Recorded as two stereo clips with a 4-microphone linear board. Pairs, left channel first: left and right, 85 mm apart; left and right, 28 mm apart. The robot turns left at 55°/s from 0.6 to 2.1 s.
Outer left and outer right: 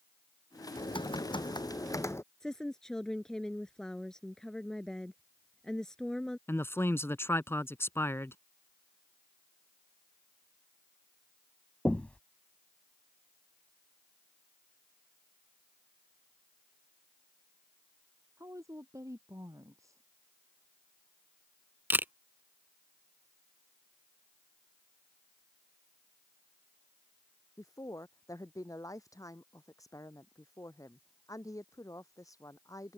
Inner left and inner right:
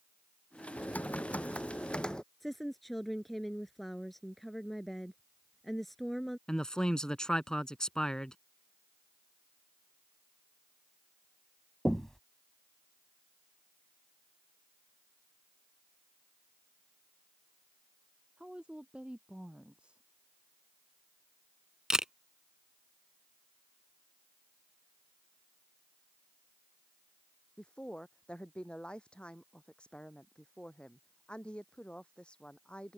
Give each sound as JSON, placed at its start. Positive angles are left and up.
{"t": 0.8, "sound": "typing on a keyboard", "azimuth_deg": 105}
{"t": 2.4, "sound": "a woman speaking", "side_deg": 5}
{"t": 6.5, "sound": "a man speaking", "side_deg": 30}
{"t": 11.8, "sound": "knocking", "side_deg": 15}
{"t": 18.4, "sound": "a woman speaking", "side_deg": -40}
{"t": 21.9, "sound": "a camera shutter", "side_deg": -25}
{"t": 27.6, "sound": "a woman speaking", "side_deg": 40}